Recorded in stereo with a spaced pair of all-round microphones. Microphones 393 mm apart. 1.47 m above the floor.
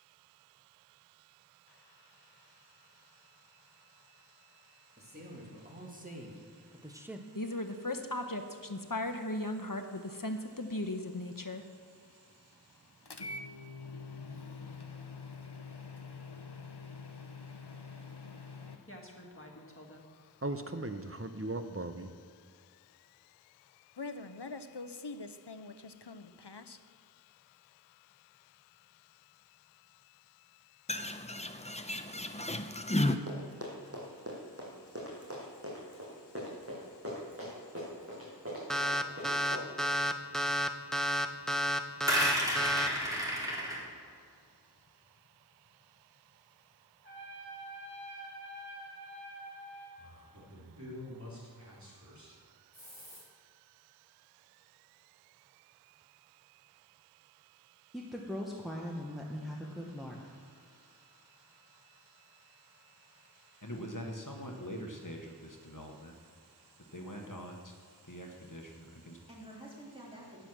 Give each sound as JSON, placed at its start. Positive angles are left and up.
{"t": 5.0, "sound": "a man speaking", "side_deg": -25, "distance_m": 3.0}
{"t": 7.3, "sound": "a woman speaking", "side_deg": 55, "distance_m": 0.9}
{"t": 13.1, "sound": "a microwave", "side_deg": 80, "distance_m": 0.8}
{"t": 18.9, "sound": "a woman speaking", "side_deg": 30, "distance_m": 1.8}
{"t": 20.4, "sound": "a man speaking", "side_deg": -35, "distance_m": 0.7}
{"t": 24.0, "sound": "a woman speaking", "side_deg": 80, "distance_m": 0.7}
{"t": 30.9, "sound": "a bird", "side_deg": 15, "distance_m": 0.5}
{"t": 33.3, "sound": "running footsteps", "side_deg": -35, "distance_m": 3.0}
{"t": 38.7, "sound": "an alarm", "side_deg": 0, "distance_m": 0.6}
{"t": 42.1, "sound": "a rattle", "side_deg": -10, "distance_m": 3.5}
{"t": 47.0, "sound": "a trumpet", "side_deg": -40, "distance_m": 3.0}
{"t": 50.0, "sound": "a man speaking", "side_deg": -45, "distance_m": 4.0}
{"t": 52.7, "sound": "a hiss", "side_deg": -25, "distance_m": 5.0}
{"t": 57.9, "sound": "a woman speaking", "side_deg": 0, "distance_m": 1.0}
{"t": 63.6, "sound": "a man speaking", "side_deg": 50, "distance_m": 1.2}
{"t": 69.3, "sound": "a woman speaking", "side_deg": -15, "distance_m": 3.0}